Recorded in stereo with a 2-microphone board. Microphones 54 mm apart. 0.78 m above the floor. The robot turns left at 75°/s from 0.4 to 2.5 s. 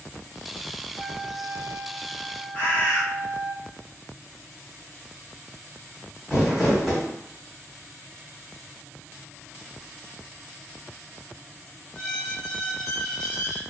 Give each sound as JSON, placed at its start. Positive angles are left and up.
{"t": 1.0, "sound": "a flute", "azimuth_deg": -10, "distance_m": 1.1}
{"t": 2.5, "sound": "a bird", "side_deg": 25, "distance_m": 1.9}
{"t": 6.3, "sound": "crumpling", "side_deg": 0, "distance_m": 1.3}
{"t": 11.9, "sound": "a squeak", "side_deg": 15, "distance_m": 1.2}